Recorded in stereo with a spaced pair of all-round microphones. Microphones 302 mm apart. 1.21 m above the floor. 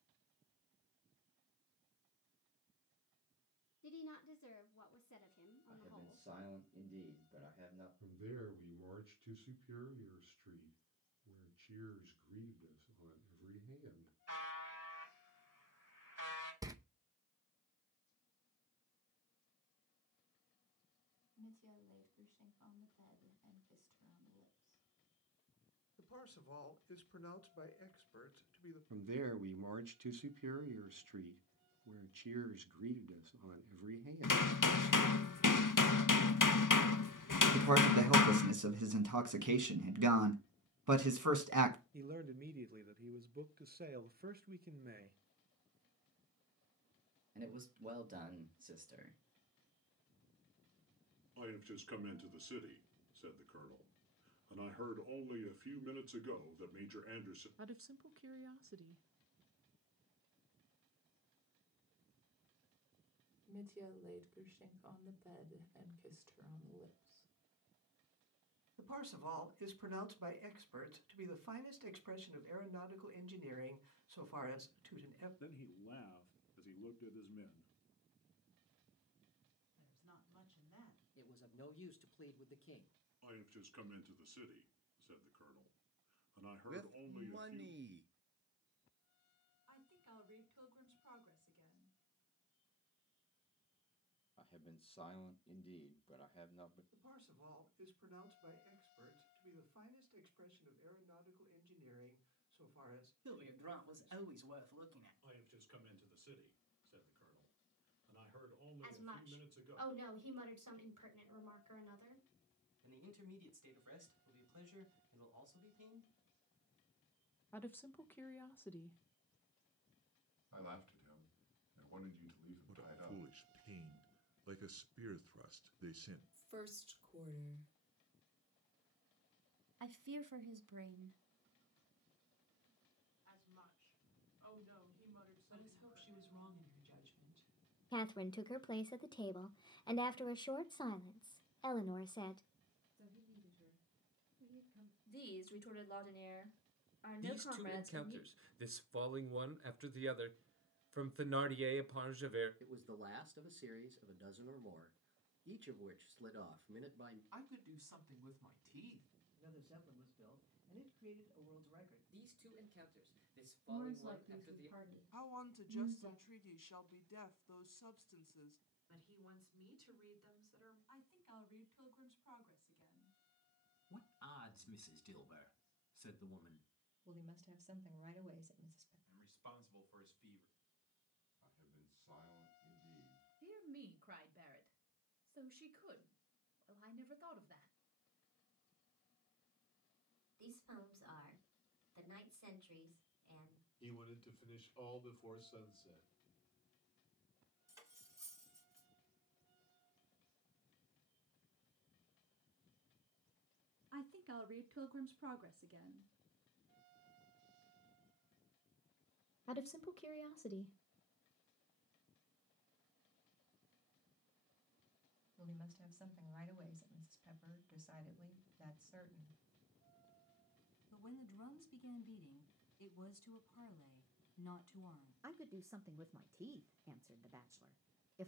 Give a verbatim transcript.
Did he not deserve what was said of him, on I the whole? I have been silent indeed, but I have not... From there we marched to Superior Street, where cheers greeted us on every hand. Mitya laid Grushenka on the bed and kissed her on the lips. The Parseval is pronounced by experts to be the... From there we marched to Superior Street, where cheers greeted us on every hand. The part of the helplessness of his intoxication had gone, but his first act... He learned immediately that he was booked to sail the first week in May. And it was well done, sister. I have just come into the city, said the colonel, and I heard only a few minutes ago that Major Anderson... Out of simple curiosity. Mitya laid Grushenka on the bed and kissed her on the lips. The Parseval is pronounced by experts to be the finest expression of aeronautical engineering so far as Teuton F... Then he laughed as he looked at his men. There's not much in that. It was of no use to plead with the king. I have just come into the city, said the colonel, and I heard with only money. a few... I think I'll read Pilgrim's Progress again. I have been silent indeed, but I have not been... The Parseval is pronounced by experts to be the finest expression of aeronautical engineering so far as... Sylvia Grant was always worth looking at. I have just come into the city, said the colonel, and I heard only as a much. few minutes ago... Oh no, he muttered some impertinent remark or another. In the intermediate state of rest will be pleasure, it will also be pain. Out of simple curiosity. I laughed at him and wanted you to leave him tied up. What a foolish pain. Like a spear thrust, they sent. First quarter. I fear for his brain. As much. Oh no, he muttered something. Let us hope she was wrong in her judgment. Catherine took her place at the table, and after a short silence, Eleanor said, So he needed her. He had come. These, retorted Laudonnière, are no These comrades. These two encounters, this falling one after the other, from Thénardier upon Javert. It was the last of a series of a dozen or more, each of which slid off minute by minute. I could do something with my teeth. Another Zeppelin was built, and it created a world's record. These two encounters, this falling one like after the other. How unjust a treaty shall be deaf, those substances. But he wants me to read them, that are... I think I'll read Pilgrim's Progress again. What odds, Missus Dilber, said the woman. Well, he must have something right away, said Missus Pepper. I'm responsible for his fever. I have been silent indeed. Dear me, cried Barrett. So she could. Well, I never thought of that. These poems are The Night Sentries and... He wanted to finish all before sunset. I think I'll read Pilgrim's Progress again. Out of simple curiosity. Well, he must have something right away, said Missus Pepper, decidedly. That's certain. But when the drums began beating, it was to a parley, not to arms. I could do something with my teeth, answered the bachelor. If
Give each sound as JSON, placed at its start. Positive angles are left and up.
{"t": 3.8, "sound": "a woman speaking", "side_deg": 60, "distance_m": 0.9}
{"t": 5.7, "sound": "a man speaking", "side_deg": -20, "distance_m": 2.0}
{"t": 8.0, "sound": "a man speaking", "side_deg": -80, "distance_m": 4.5}
{"t": 14.3, "sound": "a buzzer", "side_deg": -50, "distance_m": 6.0}
{"t": 16.6, "sound": "a door slam", "side_deg": -10, "distance_m": 0.6}
{"t": 21.4, "sound": "a woman speaking", "side_deg": -75, "distance_m": 4.5}
{"t": 26.0, "sound": "a man speaking", "side_deg": 45, "distance_m": 1.0}
{"t": 28.9, "sound": "a man speaking", "side_deg": -80, "distance_m": 0.9}
{"t": 34.2, "sound": "hammering", "side_deg": 70, "distance_m": 0.6}
{"t": 37.5, "sound": "a man speaking", "side_deg": -70, "distance_m": 1.3}
{"t": 41.9, "sound": "a man speaking", "side_deg": -30, "distance_m": 0.8}
{"t": 47.4, "sound": "a man speaking", "side_deg": -25, "distance_m": 1.8}
{"t": 51.4, "sound": "a man speaking", "side_deg": -45, "distance_m": 2.5}
{"t": 57.6, "sound": "a woman speaking", "side_deg": -45, "distance_m": 0.7}
{"t": 63.5, "sound": "a woman speaking", "side_deg": -5, "distance_m": 2.5}
{"t": 68.8, "sound": "a man speaking", "side_deg": -80, "distance_m": 1.7}
{"t": 75.4, "sound": "a man speaking", "side_deg": 55, "distance_m": 0.8}
{"t": 79.8, "sound": "a woman speaking", "side_deg": -75, "distance_m": 5.0}
{"t": 81.2, "sound": "a man speaking", "side_deg": 40, "distance_m": 1.2}
{"t": 83.2, "sound": "a man speaking", "side_deg": -55, "distance_m": 1.8}
{"t": 86.7, "sound": "a man speaking", "side_deg": -35, "distance_m": 0.6}
{"t": 89.7, "sound": "a woman speaking", "side_deg": -65, "distance_m": 3.5}
{"t": 94.4, "sound": "a man speaking", "side_deg": 15, "distance_m": 1.1}
{"t": 96.9, "sound": "a man speaking", "side_deg": -60, "distance_m": 3.5}
{"t": 103.2, "sound": "a man speaking", "side_deg": -70, "distance_m": 1.8}
{"t": 105.2, "sound": "a man speaking", "side_deg": -55, "distance_m": 4.0}
{"t": 108.8, "sound": "a woman speaking", "side_deg": -70, "distance_m": 4.0}
{"t": 112.8, "sound": "a man speaking", "side_deg": -70, "distance_m": 4.5}
{"t": 117.5, "sound": "a woman speaking", "side_deg": 5, "distance_m": 1.0}
{"t": 120.5, "sound": "a man speaking", "side_deg": -60, "distance_m": 5.5}
{"t": 122.7, "sound": "a man speaking", "side_deg": -45, "distance_m": 0.6}
{"t": 126.3, "sound": "a woman speaking", "side_deg": -20, "distance_m": 2.5}
{"t": 129.8, "sound": "a woman speaking", "side_deg": -70, "distance_m": 0.7}
{"t": 133.2, "sound": "a woman speaking", "side_deg": -50, "distance_m": 5.0}
{"t": 135.5, "sound": "a woman speaking", "side_deg": -60, "distance_m": 6.0}
{"t": 137.9, "sound": "a woman speaking", "side_deg": 15, "distance_m": 0.8}
{"t": 143.0, "sound": "a woman speaking", "side_deg": -40, "distance_m": 2.5}
{"t": 145.1, "sound": "a woman speaking", "side_deg": 30, "distance_m": 1.7}
{"t": 147.2, "sound": "a man speaking", "side_deg": -40, "distance_m": 0.8}
{"t": 152.6, "sound": "a man speaking", "side_deg": -35, "distance_m": 1.3}
{"t": 157.3, "sound": "a woman speaking", "side_deg": -85, "distance_m": 2.5}
{"t": 159.4, "sound": "a man speaking", "side_deg": -15, "distance_m": 2.0}
{"t": 162.1, "sound": "a man speaking", "side_deg": -35, "distance_m": 2.5}
{"t": 163.7, "sound": "a woman speaking", "side_deg": -80, "distance_m": 3.0}
{"t": 165.1, "sound": "a woman speaking", "side_deg": 80, "distance_m": 0.8}
{"t": 168.9, "sound": "a woman speaking", "side_deg": -50, "distance_m": 5.5}
{"t": 170.9, "sound": "a woman speaking", "side_deg": -75, "distance_m": 3.5}
{"t": 173.9, "sound": "a man speaking", "side_deg": 55, "distance_m": 1.4}
{"t": 177.1, "sound": "a woman speaking", "side_deg": -20, "distance_m": 1.8}
{"t": 179.1, "sound": "a man speaking", "side_deg": -60, "distance_m": 5.5}
{"t": 181.4, "sound": "a man speaking", "side_deg": -70, "distance_m": 5.0}
{"t": 183.4, "sound": "a woman speaking", "side_deg": -30, "distance_m": 2.5}
{"t": 190.4, "sound": "a woman speaking", "side_deg": -55, "distance_m": 6.0}
{"t": 193.8, "sound": "a man speaking", "side_deg": 15, "distance_m": 2.5}
{"t": 197.7, "sound": "cutlery clinking", "side_deg": -10, "distance_m": 2.0}
{"t": 203.9, "sound": "a woman speaking", "side_deg": -45, "distance_m": 0.7}
{"t": 209.5, "sound": "a woman speaking", "side_deg": 20, "distance_m": 0.7}
{"t": 215.4, "sound": "a woman speaking", "side_deg": -5, "distance_m": 2.5}
{"t": 220.9, "sound": "a woman speaking", "side_deg": 65, "distance_m": 1.2}
{"t": 225.2, "sound": "a woman speaking", "side_deg": -10, "distance_m": 0.6}